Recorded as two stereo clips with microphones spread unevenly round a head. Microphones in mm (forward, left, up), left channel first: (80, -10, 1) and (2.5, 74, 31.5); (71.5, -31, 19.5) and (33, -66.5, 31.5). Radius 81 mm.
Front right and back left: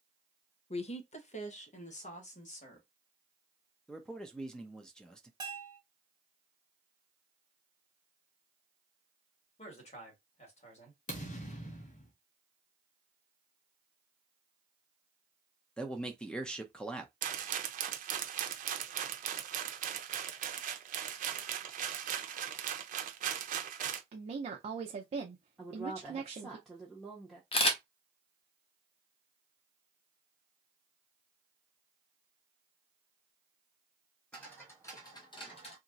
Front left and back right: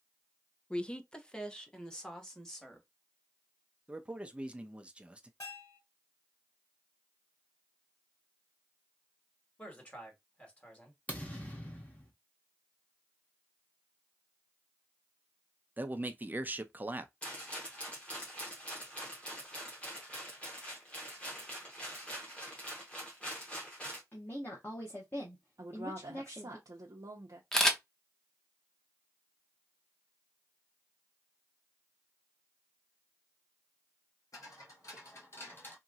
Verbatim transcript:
Reheat the fish in the sauce and serve. The reporter's reasoning was just. Where's the tribe? Asked Tarzan. That will make the airship collapse. And may not always have been. I would in rather have sat a little longer.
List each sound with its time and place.
0.7 s a woman speaking: 25° right, 0.6 m; by 2.9 s 35° right, 1.9 m
3.9 s a man speaking: 65° right, 0.6 m
5.4 s a bell: 95° left, 1.5 m
9.6 s a man speaking: 20° right, 1.9 m
11.1 s a thud: 25° right, 1.2 m
15.8 s a man speaking: 90° right, 0.6 m
17.2 s a rattle: 115° left, 0.7 m
24.1 s a woman speaking: 95° left, 0.6 m
25.6 s a woman speaking: 130° right, 0.6 m
27.5 s a camera shutter: 55° right, 0.6 m
34.3 s footsteps: 40° left, 2 m; by 35.8 s 15° right, 1.5 m